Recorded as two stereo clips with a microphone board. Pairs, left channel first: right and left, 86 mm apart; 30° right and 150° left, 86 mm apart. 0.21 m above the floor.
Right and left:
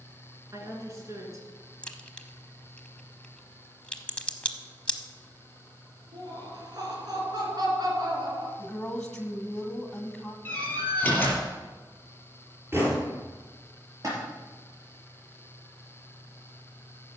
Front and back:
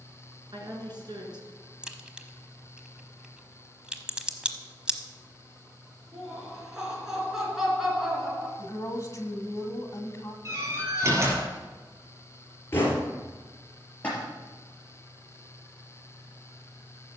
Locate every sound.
0.5 s a woman speaking: 135° left, 3 m
1.8 s a crack: 145° right, 0.9 m
6.1 s laughter: 65° left, 2.5 m
8.6 s a woman speaking: 15° right, 1.6 m
10.4 s a door slam: 160° right, 4 m
12.7 s knocking: 30° left, 3 m
14.0 s a splash: 45° left, 5 m